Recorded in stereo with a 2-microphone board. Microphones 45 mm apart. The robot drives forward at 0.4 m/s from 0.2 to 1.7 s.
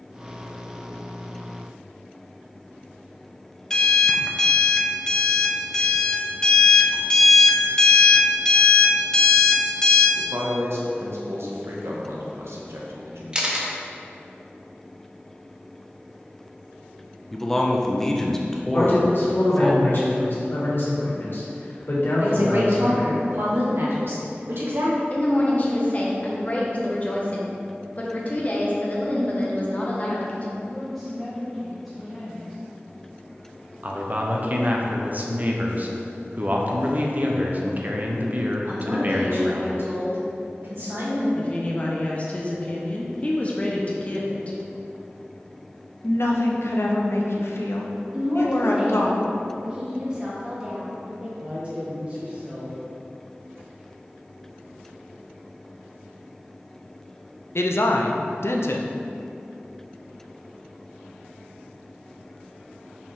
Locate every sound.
3.7 s an alarm clock: 15° left (ahead or behind), 0.6 m
10.2 s a man speaking: 80° right, 1.0 m
13.3 s a camera shutter: 20° right (ahead or behind), 0.8 m
17.3 s a man speaking: 10° left (ahead or behind), 0.6 m
18.7 s a man speaking: 55° left (ahead or behind), 1.5 m
22.2 s a woman speaking: 65° right (ahead or behind), 1.5 m
25.1 s a woman speaking: 35° left (ahead or behind), 1.1 m
30.6 s a woman speaking: centre (ahead or behind), 0.9 m
33.8 s a man speaking: 40° right (ahead or behind), 0.7 m
38.6 s a woman speaking: 60° right (ahead or behind), 1.9 m
41.4 s a woman speaking: 35° left (ahead or behind), 0.6 m
46.0 s a woman speaking: 80° left, 0.8 m
48.1 s a woman speaking: 20° right (ahead or behind), 1.6 m
51.4 s a man speaking: 35° right (ahead or behind), 0.8 m
57.5 s a man speaking: 80° left, 0.6 m